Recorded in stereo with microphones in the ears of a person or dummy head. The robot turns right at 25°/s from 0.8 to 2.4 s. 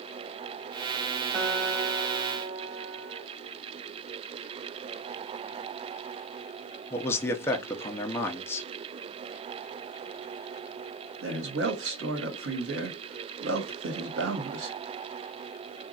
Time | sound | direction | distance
1.3 | a guitar | 35° right (ahead or behind) | 1.9 m
6.9 | a man speaking | 15° left (ahead or behind) | 0.8 m
11.2 | a man speaking | 85° right | 1.8 m